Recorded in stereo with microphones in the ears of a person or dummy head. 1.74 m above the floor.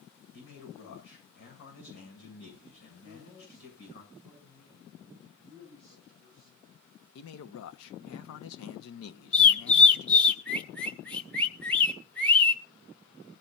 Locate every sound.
0.3 s a man speaking: 55° left (ahead or behind), 9 m
3.0 s a man speaking: 40° left (ahead or behind), 9 m
7.2 s a man speaking: 75° left (ahead or behind), 1.5 m
9.3 s a bird: 10° left (ahead or behind), 0.9 m